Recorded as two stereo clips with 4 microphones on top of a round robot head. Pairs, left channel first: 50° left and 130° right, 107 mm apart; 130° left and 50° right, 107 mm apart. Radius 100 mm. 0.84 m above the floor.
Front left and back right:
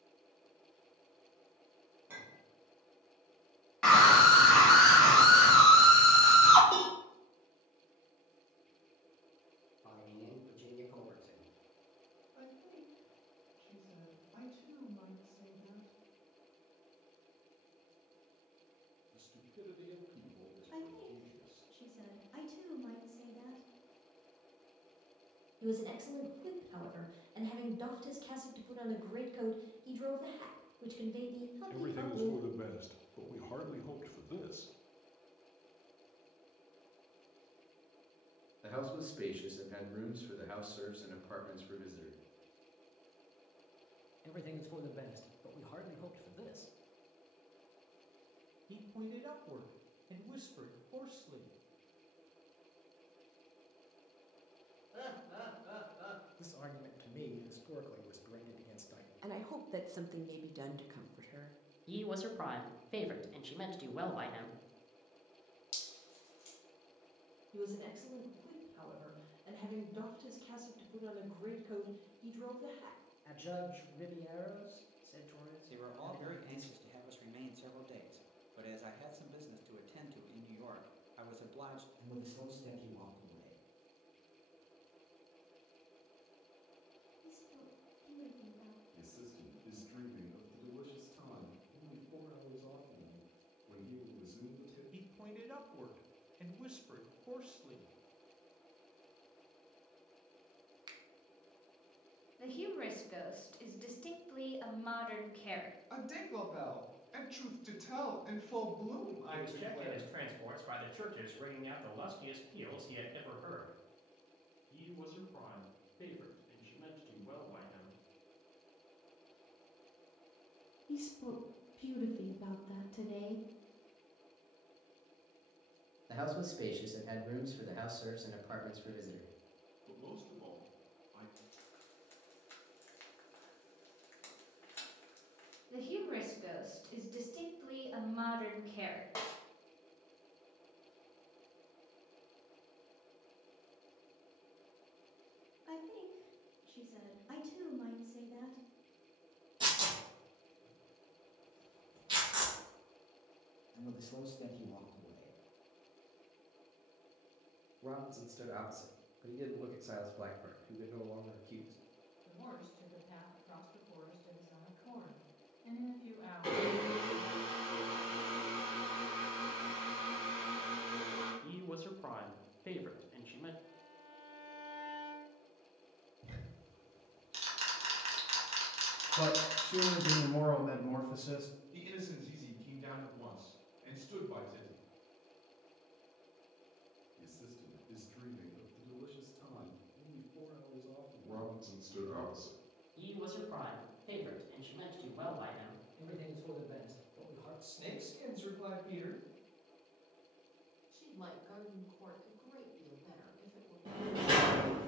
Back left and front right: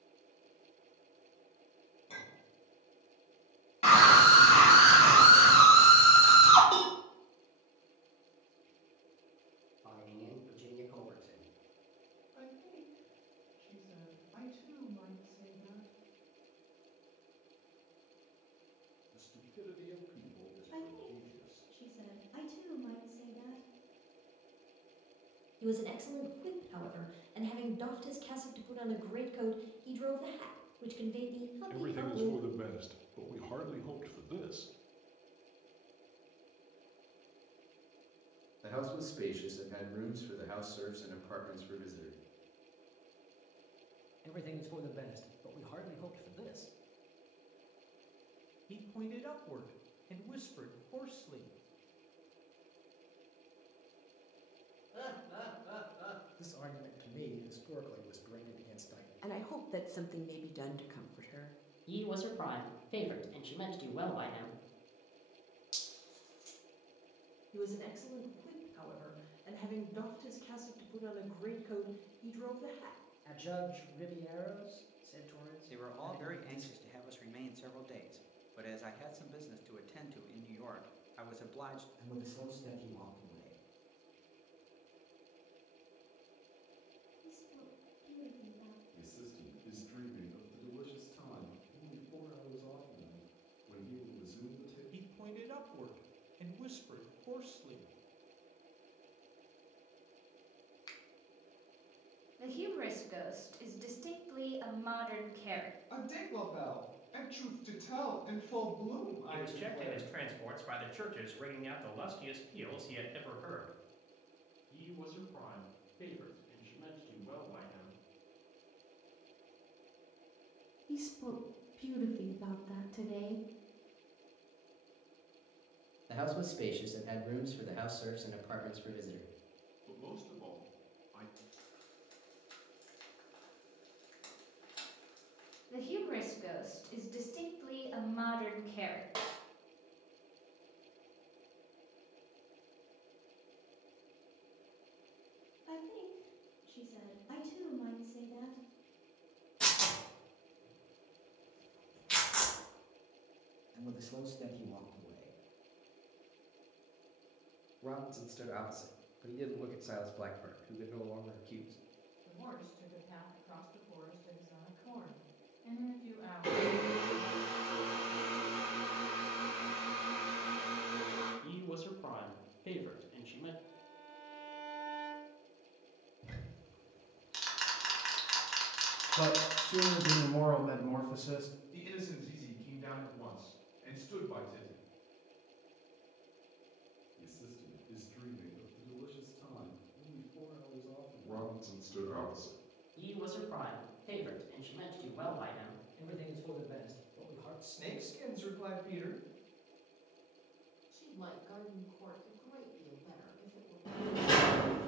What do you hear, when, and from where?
2.1 s a clink: 160° left, 1.2 m
3.8 s a scream: 135° left, 1.8 m
6.7 s a cowbell: 115° left, 0.5 m
9.8 s a man speaking: 5° left, 0.9 m
12.3 s a woman speaking: 155° right, 1.9 m
19.1 s a man speaking: 165° right, 0.8 m
20.7 s a woman speaking: 135° left, 1.3 m
25.6 s a woman speaking: 80° right, 0.9 m
31.7 s a man speaking: 15° left, 0.6 m
38.6 s a man speaking: 65° right, 1.0 m
44.2 s a man speaking: 90° left, 0.6 m
48.7 s a man speaking: 150° right, 0.5 m
54.9 s laughter: 150° left, 1.7 m
56.4 s a man speaking: 95° left, 0.7 m
59.2 s a woman speaking: 175° right, 0.5 m
61.9 s a woman speaking: 135° left, 0.7 m
65.7 s dripping: 75° left, 0.8 m
67.5 s a woman speaking: 170° right, 1.5 m
73.2 s a man speaking: 85° left, 0.6 m
75.7 s a man speaking: 145° right, 0.6 m
82.0 s a man speaking: 115° right, 1.2 m
87.2 s a woman speaking: 115° left, 1.1 m
88.9 s a man speaking: 175° left, 1.9 m
94.9 s a man speaking: 50° right, 0.6 m
100.9 s a finger snap: 175° right, 0.5 m
102.4 s a woman speaking: 15° right, 0.8 m
105.9 s a woman speaking: 145° left, 1.0 m
109.3 s a man speaking: 130° right, 1.2 m
114.7 s a woman speaking: 105° left, 1.1 m
120.9 s a woman speaking: 65° left, 0.6 m
126.1 s a man speaking: 80° right, 0.7 m
129.9 s a man speaking: 130° right, 0.9 m
131.4 s frying: 110° left, 1.2 m
135.7 s a woman speaking: 170° right, 1.3 m
139.2 s a snare drum: 10° right, 0.9 m
145.7 s a woman speaking: 150° left, 1.3 m
149.6 s tearing paper: 150° right, 1.1 m
153.7 s a man speaking: 5° left, 0.8 m
157.8 s a man speaking: 150° right, 0.6 m
162.3 s a woman speaking: 90° left, 1.1 m
166.4 s a blender: 100° left, 1.6 m
171.4 s a woman speaking: 120° left, 0.6 m
173.6 s a violin: 125° left, 1.7 m
176.2 s ticking: 140° right, 0.9 m
179.2 s a man speaking: 105° left, 1.5 m
181.7 s a man speaking: 155° right, 1.5 m
187.2 s a man speaking: 140° left, 1.5 m
191.2 s a man speaking: 165° right, 0.9 m
193.0 s a woman speaking: 170° right, 1.8 m
196.0 s a man speaking: 165° left, 1.8 m
197.6 s a man speaking: 120° right, 1.5 m
200.9 s a woman speaking: 130° left, 1.7 m
203.8 s a sliding door: 175° right, 0.7 m